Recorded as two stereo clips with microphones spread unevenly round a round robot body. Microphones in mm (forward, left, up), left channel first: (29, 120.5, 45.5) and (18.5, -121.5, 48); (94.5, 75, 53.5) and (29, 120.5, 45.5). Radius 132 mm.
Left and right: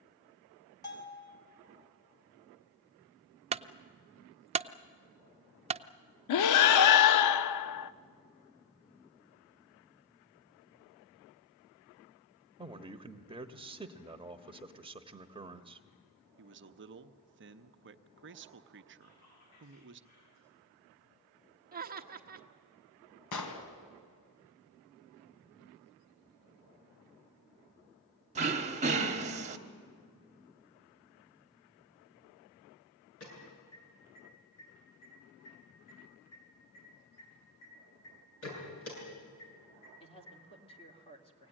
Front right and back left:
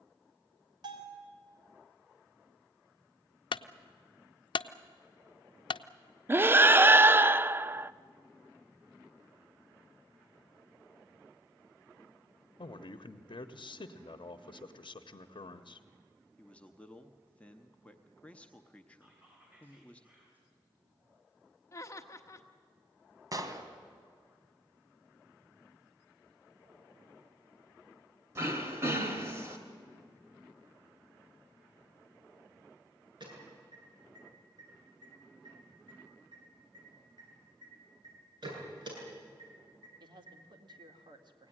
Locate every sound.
0.8 s a bell: 165° left, 3.5 m
3.5 s a clunk: 30° right, 0.5 m
6.3 s breathing: 75° left, 0.5 m
12.6 s a man speaking: 25° right, 1.0 m
16.4 s a man speaking: 115° right, 0.9 m
19.0 s whispering: 75° left, 7 m
21.7 s laughter: 70° right, 1.2 m
23.3 s an explosion: 100° left, 2.5 m
28.4 s throat clearing: 155° right, 1.3 m
33.2 s an alarm: 125° left, 8.5 m
40.0 s a man speaking: 155° left, 2 m